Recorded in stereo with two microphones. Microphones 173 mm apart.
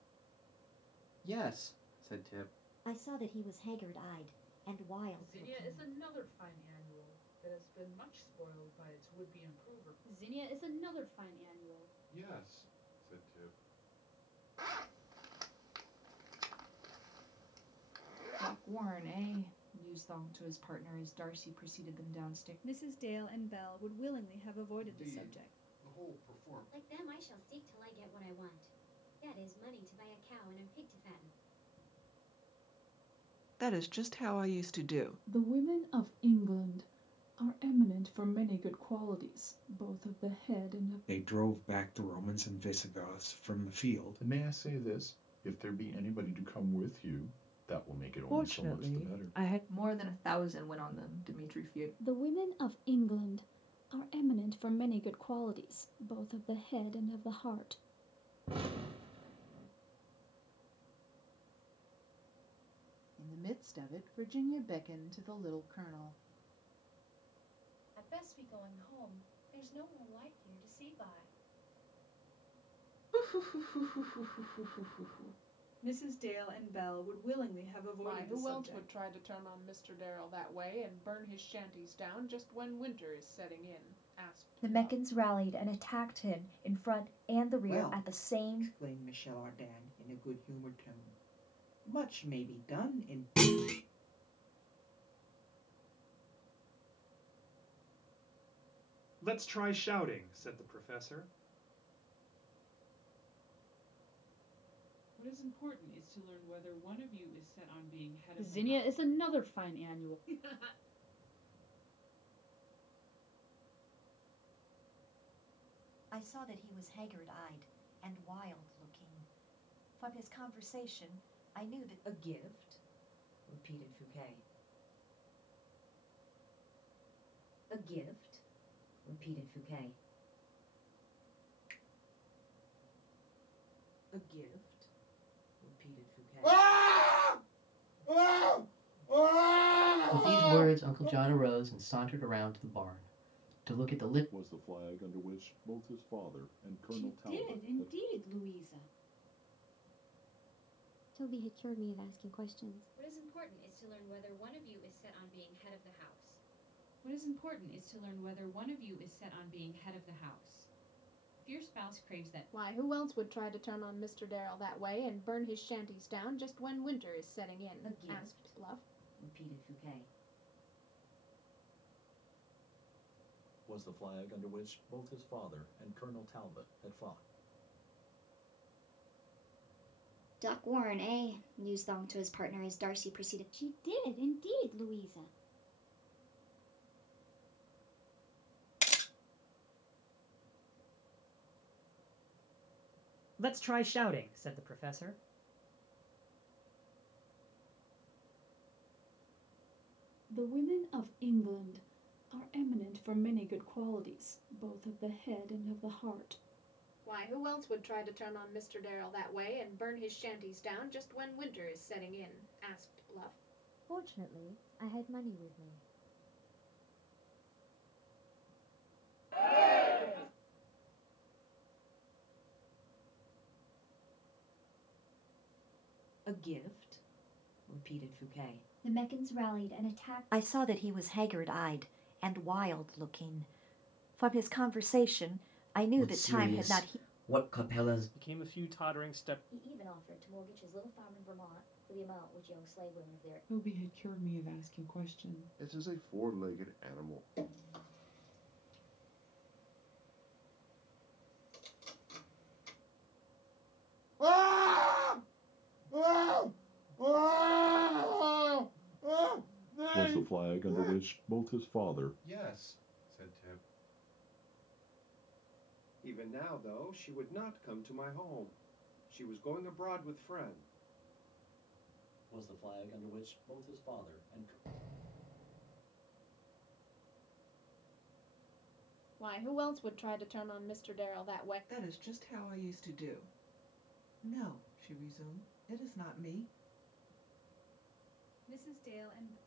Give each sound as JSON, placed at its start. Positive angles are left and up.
{"t": 1.2, "sound": "a man speaking", "side_deg": 25, "distance_m": 1.2}
{"t": 2.9, "sound": "a woman speaking", "side_deg": 35, "distance_m": 0.6}
{"t": 5.2, "sound": "a woman speaking", "side_deg": 65, "distance_m": 2.5}
{"t": 10.1, "sound": "a woman speaking", "side_deg": -40, "distance_m": 1.1}
{"t": 12.1, "sound": "a man speaking", "side_deg": 60, "distance_m": 1.8}
{"t": 14.6, "sound": "a zipper", "side_deg": -20, "distance_m": 0.8}
{"t": 18.4, "sound": "a woman speaking", "side_deg": -10, "distance_m": 1.0}
{"t": 22.6, "sound": "a woman speaking", "side_deg": 50, "distance_m": 0.6}
{"t": 24.8, "sound": "a man speaking", "side_deg": 55, "distance_m": 3.0}
{"t": 26.7, "sound": "a woman speaking", "side_deg": 65, "distance_m": 3.0}
{"t": 33.6, "sound": "a woman speaking", "side_deg": 0, "distance_m": 0.6}
{"t": 35.3, "sound": "a woman speaking", "side_deg": -25, "distance_m": 0.7}
{"t": 41.1, "sound": "a man speaking", "side_deg": 40, "distance_m": 0.9}
{"t": 44.2, "sound": "a man speaking", "side_deg": 15, "distance_m": 1.4}
{"t": 48.3, "sound": "a woman speaking", "side_deg": 5, "distance_m": 0.6}
{"t": 49.7, "sound": "a woman speaking", "side_deg": 0, "distance_m": 1.6}
{"t": 52.0, "sound": "a woman speaking", "side_deg": 30, "distance_m": 0.5}
{"t": 58.5, "sound": "an explosion", "side_deg": -30, "distance_m": 0.8}
{"t": 63.2, "sound": "a woman speaking", "side_deg": -25, "distance_m": 0.8}
{"t": 68.0, "sound": "a woman speaking", "side_deg": 50, "distance_m": 3.0}
{"t": 73.1, "sound": "laughter", "side_deg": 30, "distance_m": 2.5}
{"t": 75.8, "sound": "a woman speaking", "side_deg": 45, "distance_m": 2.5}
{"t": 78.0, "sound": "a woman speaking", "side_deg": -25, "distance_m": 1.1}
{"t": 84.6, "sound": "a woman speaking", "side_deg": 15, "distance_m": 1.0}
{"t": 87.7, "sound": "a woman speaking", "side_deg": 55, "distance_m": 1.6}
{"t": 93.4, "sound": "a clunk", "side_deg": 5, "distance_m": 0.6}
{"t": 99.2, "sound": "a man speaking", "side_deg": 0, "distance_m": 1.1}
{"t": 105.2, "sound": "a woman speaking", "side_deg": 40, "distance_m": 1.6}
{"t": 108.4, "sound": "a woman speaking", "side_deg": 40, "distance_m": 0.7}
{"t": 110.3, "sound": "laughter", "side_deg": 40, "distance_m": 1.5}
{"t": 116.1, "sound": "a woman speaking", "side_deg": 5, "distance_m": 1.5}
{"t": 122.0, "sound": "a woman speaking", "side_deg": 30, "distance_m": 1.9}
{"t": 127.7, "sound": "a woman speaking", "side_deg": 40, "distance_m": 2.5}
{"t": 131.7, "sound": "a finger snap", "side_deg": 55, "distance_m": 1.5}
{"t": 134.1, "sound": "a woman speaking", "side_deg": 30, "distance_m": 2.5}
{"t": 136.4, "sound": "a scream", "side_deg": 65, "distance_m": 3.5}
{"t": 140.1, "sound": "a man speaking", "side_deg": -45, "distance_m": 1.5}
{"t": 144.3, "sound": "a man speaking", "side_deg": -15, "distance_m": 0.6}
{"t": 146.9, "sound": "a woman speaking", "side_deg": 50, "distance_m": 1.5}
{"t": 151.2, "sound": "a woman speaking", "side_deg": 30, "distance_m": 0.6}
{"t": 153.0, "sound": "a woman speaking", "side_deg": 70, "distance_m": 2.0}
{"t": 157.0, "sound": "a woman speaking", "side_deg": -50, "distance_m": 1.5}
{"t": 162.5, "sound": "a woman speaking", "side_deg": 25, "distance_m": 0.9}
{"t": 167.8, "sound": "a woman speaking", "side_deg": 45, "distance_m": 1.5}
{"t": 173.7, "sound": "a man speaking", "side_deg": 20, "distance_m": 1.5}
{"t": 180.4, "sound": "a woman speaking", "side_deg": -50, "distance_m": 1.1}
{"t": 183.5, "sound": "a woman speaking", "side_deg": 35, "distance_m": 0.7}
{"t": 188.8, "sound": "a camera shutter", "side_deg": 45, "distance_m": 0.6}
{"t": 193.4, "sound": "a man speaking", "side_deg": -15, "distance_m": 0.6}
{"t": 200.3, "sound": "a woman speaking", "side_deg": -45, "distance_m": 0.7}
{"t": 207.1, "sound": "a woman speaking", "side_deg": 65, "distance_m": 2.0}
{"t": 213.9, "sound": "a woman speaking", "side_deg": -20, "distance_m": 0.6}
{"t": 219.3, "sound": "a shout", "side_deg": 60, "distance_m": 1.1}
{"t": 226.3, "sound": "a woman speaking", "side_deg": 40, "distance_m": 1.3}
{"t": 228.8, "sound": "a woman speaking", "side_deg": 40, "distance_m": 2.0}
{"t": 230.3, "sound": "a woman speaking", "side_deg": -10, "distance_m": 0.8}
{"t": 236.0, "sound": "a man speaking", "side_deg": 75, "distance_m": 3.5}
{"t": 238.2, "sound": "a man speaking", "side_deg": 30, "distance_m": 0.8}
{"t": 239.5, "sound": "a woman speaking", "side_deg": 45, "distance_m": 2.5}
{"t": 243.5, "sound": "a woman speaking", "side_deg": 45, "distance_m": 0.8}
{"t": 245.6, "sound": "a man speaking", "side_deg": -25, "distance_m": 0.9}
{"t": 247.4, "sound": "dripping", "side_deg": 65, "distance_m": 3.0}
{"t": 254.2, "sound": "a scream", "side_deg": -20, "distance_m": 0.9}
{"t": 259.9, "sound": "a man speaking", "side_deg": 10, "distance_m": 0.5}
{"t": 262.2, "sound": "a man speaking", "side_deg": 65, "distance_m": 3.5}
{"t": 266.0, "sound": "a man speaking", "side_deg": 55, "distance_m": 1.7}
{"t": 272.3, "sound": "a man speaking", "side_deg": 50, "distance_m": 3.5}
{"t": 274.6, "sound": "an explosion", "side_deg": -55, "distance_m": 0.9}
{"t": 279.2, "sound": "a woman speaking", "side_deg": 35, "distance_m": 0.9}
{"t": 281.7, "sound": "a woman speaking", "side_deg": 70, "distance_m": 3.0}
{"t": 288.5, "sound": "a woman speaking", "side_deg": 60, "distance_m": 3.5}